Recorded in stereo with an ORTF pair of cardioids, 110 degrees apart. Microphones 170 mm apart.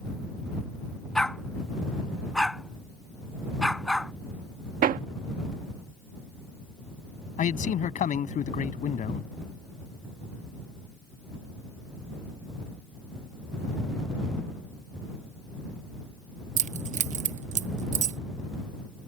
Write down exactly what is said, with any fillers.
I had seen her coming through the great window.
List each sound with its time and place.
1.1 s a dog barking: 5° left
4.8 s hammering: 60° right
7.4 s a man speaking: 50° left
16.6 s keys jangling: 45° right